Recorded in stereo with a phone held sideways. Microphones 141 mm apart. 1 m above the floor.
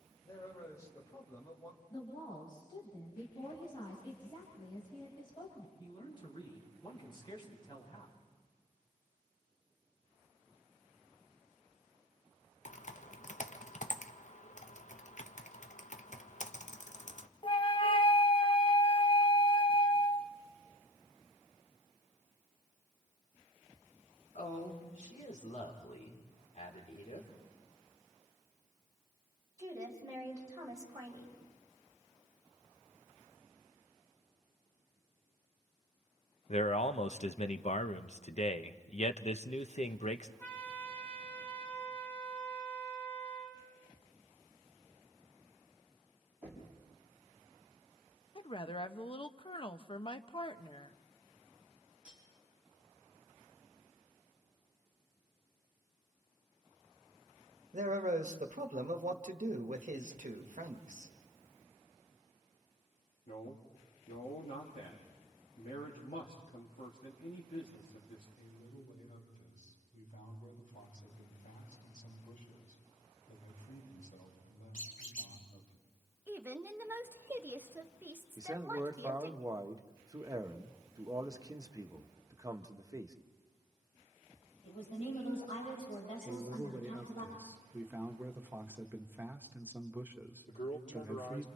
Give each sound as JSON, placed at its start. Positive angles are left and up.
{"t": 0.2, "sound": "a man speaking", "side_deg": 20, "distance_m": 4.5}
{"t": 1.9, "sound": "a woman speaking", "side_deg": 35, "distance_m": 5.0}
{"t": 5.8, "sound": "a man speaking", "side_deg": 35, "distance_m": 9.0}
{"t": 12.7, "sound": "typing on a keyboard", "side_deg": 60, "distance_m": 0.8}
{"t": 17.4, "sound": "a flute", "side_deg": 40, "distance_m": 0.6}
{"t": 24.4, "sound": "a woman speaking", "side_deg": 60, "distance_m": 3.5}
{"t": 29.6, "sound": "a woman speaking", "side_deg": -25, "distance_m": 4.0}
{"t": 36.5, "sound": "a man speaking", "side_deg": 55, "distance_m": 0.8}
{"t": 40.4, "sound": "a trumpet", "side_deg": 15, "distance_m": 5.5}
{"t": 46.4, "sound": "knocking", "side_deg": -15, "distance_m": 6.5}
{"t": 48.4, "sound": "a woman speaking", "side_deg": 40, "distance_m": 0.8}
{"t": 52.0, "sound": "cutlery clinking", "side_deg": -10, "distance_m": 7.5}
{"t": 57.7, "sound": "a man speaking", "side_deg": -65, "distance_m": 1.5}
{"t": 63.3, "sound": "a man speaking", "side_deg": 70, "distance_m": 2.0}
{"t": 68.4, "sound": "a man speaking", "side_deg": 75, "distance_m": 5.5}
{"t": 74.7, "sound": "a squeak", "side_deg": 85, "distance_m": 5.0}
{"t": 76.3, "sound": "a woman speaking", "side_deg": -15, "distance_m": 1.1}
{"t": 78.4, "sound": "a man speaking", "side_deg": -25, "distance_m": 1.0}
{"t": 84.6, "sound": "a woman speaking", "side_deg": 45, "distance_m": 6.0}
{"t": 86.2, "sound": "a man speaking", "side_deg": -15, "distance_m": 1.3}
{"t": 90.5, "sound": "a man speaking", "side_deg": 60, "distance_m": 3.0}